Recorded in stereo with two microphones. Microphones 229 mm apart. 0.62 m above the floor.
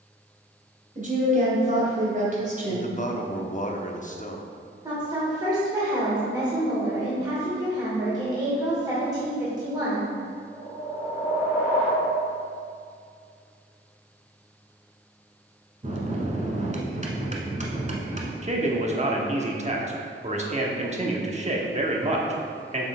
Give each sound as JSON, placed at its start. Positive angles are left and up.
{"t": 0.9, "sound": "a woman speaking", "side_deg": -35, "distance_m": 2.5}
{"t": 2.7, "sound": "a man speaking", "side_deg": 35, "distance_m": 0.8}
{"t": 4.8, "sound": "a woman speaking", "side_deg": -15, "distance_m": 2.0}
{"t": 10.5, "sound": "a whoosh", "side_deg": -5, "distance_m": 2.0}
{"t": 15.8, "sound": "a bell", "side_deg": -30, "distance_m": 1.1}
{"t": 18.4, "sound": "a man speaking", "side_deg": -30, "distance_m": 1.0}